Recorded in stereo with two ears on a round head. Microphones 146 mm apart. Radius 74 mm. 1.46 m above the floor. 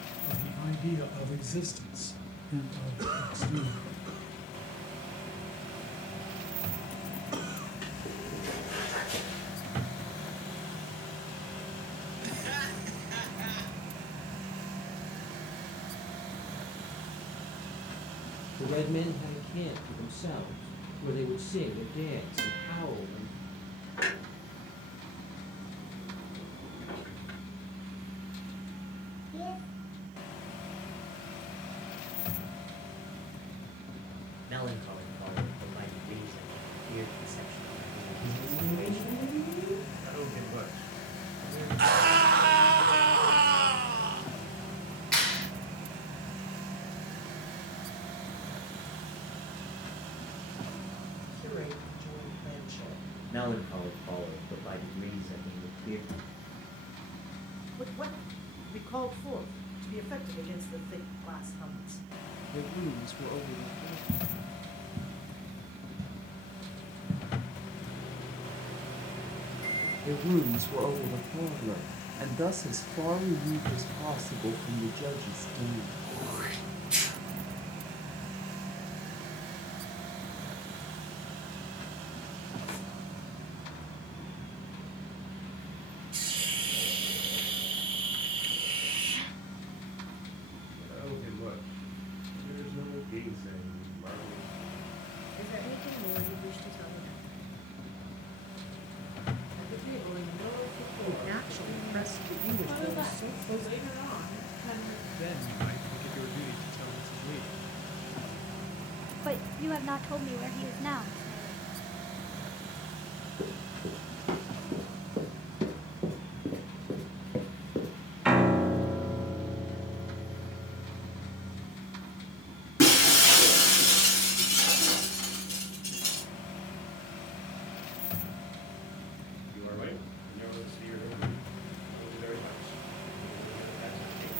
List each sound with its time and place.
0.2 s a man speaking: 80° left, 2.5 m; by 4.0 s 35° right (ahead or behind), 1.9 m
3.0 s a cough: 25° right (ahead or behind), 2 m
7.8 s footsteps: 55° left (ahead or behind), 3.5 m; by 9.5 s 35° left (ahead or behind), 4 m
12.2 s laughter: 65° right (ahead or behind), 1.3 m
18.6 s a man speaking: 45° left (ahead or behind), 1.1 m
22.4 s a guitar: 55° right (ahead or behind), 1.1 m
24.0 s a clunk: 15° left (ahead or behind), 4.5 m
29.3 s a child speaking: 5° left (ahead or behind), 1.2 m
34.5 s a man speaking: 60° right (ahead or behind), 1.9 m
38.2 s a whoosh: 75° left (ahead or behind), 3.5 m
39.9 s a man speaking: 55° right (ahead or behind), 1.5 m
41.8 s a scream: 60° right (ahead or behind), 1.1 m
45.1 s a clap: 5° left (ahead or behind), 4.5 m
51.2 s a woman speaking: 25° left (ahead or behind), 5 m
53.3 s a man speaking: 15° left (ahead or behind), 1.5 m
56.1 s a thud: 25° left (ahead or behind), 5 m
57.8 s a man speaking: 5° left (ahead or behind), 2 m
62.5 s a woman speaking: 60° left (ahead or behind), 0.6 m
64.1 s footsteps: 25° right (ahead or behind), 1.6 m; by 67.3 s 15° right (ahead or behind), 2.0 m
67.8 s a microwave: 25° left (ahead or behind), 2.5 m
70.0 s a woman speaking: 15° right (ahead or behind), 1.1 m
76.0 s throat clearing: 5° right (ahead or behind), 2.5 m
82.7 s a drawer: 40° left (ahead or behind), 2 m
86.1 s a hiss: 30° right (ahead or behind), 1.3 m
90.7 s a man speaking: 15° right (ahead or behind), 1.7 m
95.3 s a woman speaking: 80° left, 1.2 m
99.6 s a man speaking: 85° left, 2.0 m
101.0 s a woman speaking: 70° right (ahead or behind), 1.1 m
102.7 s a woman speaking: 30° left (ahead or behind), 3 m
105.0 s a man speaking: 60° left (ahead or behind), 0.9 m
109.2 s a woman speaking: 10° right (ahead or behind), 0.6 m
113.4 s running footsteps: 45° right (ahead or behind), 3 m; by 117.9 s 25° left (ahead or behind), 1.6 m
118.2 s a piano: 5° right (ahead or behind), 1.1 m
122.8 s breaking glass: 20° left (ahead or behind), 4 m
129.5 s a man speaking: 60° left (ahead or behind), 2.5 m